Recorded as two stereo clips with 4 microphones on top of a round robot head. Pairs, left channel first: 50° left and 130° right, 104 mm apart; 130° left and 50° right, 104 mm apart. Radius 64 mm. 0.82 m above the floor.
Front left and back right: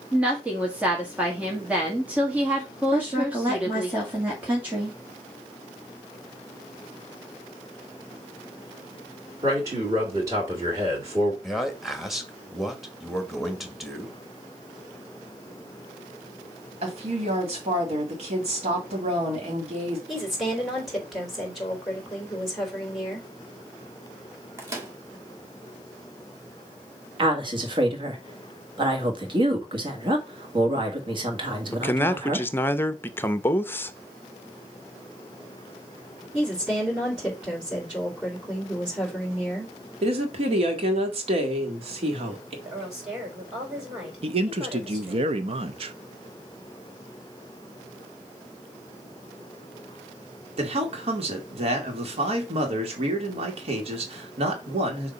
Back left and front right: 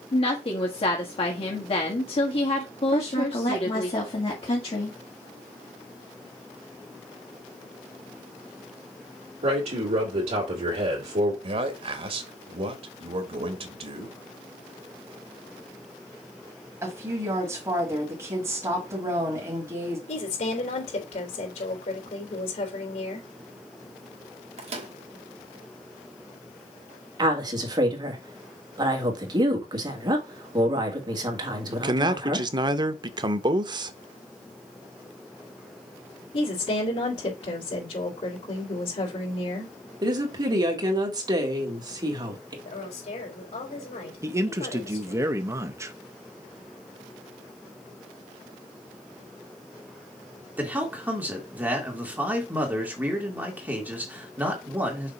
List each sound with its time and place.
0.1 s a woman speaking: 150° left, 1.5 m
2.9 s a woman speaking: 155° left, 2 m
9.4 s a man speaking: 75° right, 2.5 m
11.4 s a man speaking: 45° right, 1.5 m
16.8 s a woman speaking: 110° right, 2 m
20.1 s a woman speaking: 140° left, 3.5 m
24.6 s a microwave: 65° right, 1.7 m
27.2 s a woman speaking: 95° right, 1.9 m
31.7 s a man speaking: 15° right, 0.7 m
36.3 s a woman speaking: 150° left, 3 m
40.0 s a woman speaking: 100° right, 1.9 m
42.6 s a woman speaking: 150° left, 3.5 m
44.2 s a man speaking: 110° right, 0.7 m
50.6 s a man speaking: 120° right, 1.8 m